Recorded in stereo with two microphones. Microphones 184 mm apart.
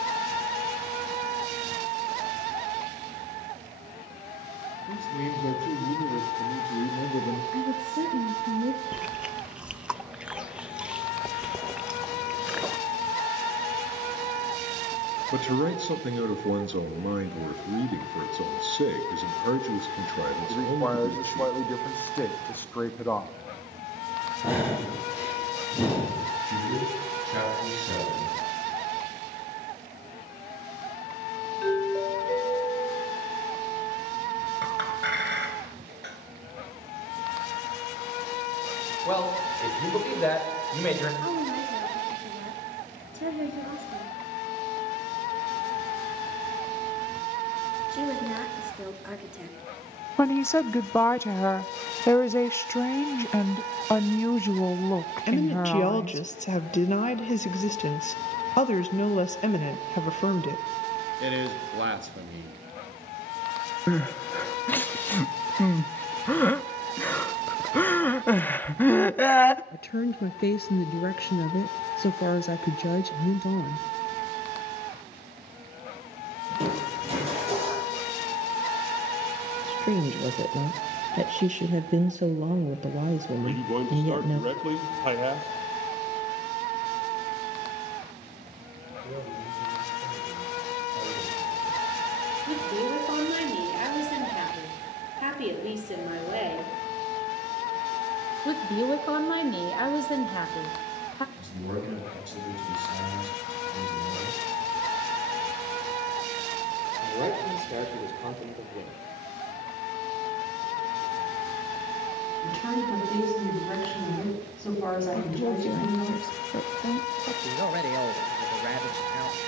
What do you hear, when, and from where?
4.9 s a man speaking: 80° left, 3.5 m; by 7.4 s 65° left (ahead or behind), 1.7 m
7.5 s a woman speaking: 70° right (ahead or behind), 2.5 m
8.9 s chewing: 5° right (ahead or behind), 0.7 m
15.3 s a man speaking: 80° right, 1.3 m
20.5 s a man speaking: 10° left (ahead or behind), 1.4 m
24.4 s breathing: 10° right (ahead or behind), 7.5 m
26.5 s a man speaking: 90° right, 8.5 m
31.6 s a doorbell: 5° left (ahead or behind), 6.5 m
34.6 s a clink: 65° right (ahead or behind), 3.5 m
39.0 s a man speaking: 10° left (ahead or behind), 5.5 m
41.2 s a woman speaking: 80° right, 3.5 m
47.9 s a woman speaking: 5° right (ahead or behind), 3 m
50.2 s a woman speaking: 15° left (ahead or behind), 0.6 m
55.3 s a woman speaking: 40° left (ahead or behind), 1.3 m
61.2 s a man speaking: 80° right, 1.6 m
63.9 s crying: 10° left (ahead or behind), 0.6 m
69.7 s a woman speaking: 55° left (ahead or behind), 0.6 m
76.5 s crushing: 30° right (ahead or behind), 9 m
79.7 s a woman speaking: 40° right (ahead or behind), 0.9 m
83.4 s a man speaking: 30° right (ahead or behind), 1.5 m
89.0 s a man speaking: 45° right (ahead or behind), 4 m
92.5 s a woman speaking: 40° right (ahead or behind), 3.5 m
98.5 s a woman speaking: 25° left (ahead or behind), 1.8 m
101.3 s a man speaking: 80° right, 10 m
107.0 s a man speaking: 35° right (ahead or behind), 4 m
112.4 s a woman speaking: 10° left (ahead or behind), 8.5 m
115.1 s a woman speaking: 50° left (ahead or behind), 0.8 m
117.4 s a man speaking: 60° right (ahead or behind), 1.1 m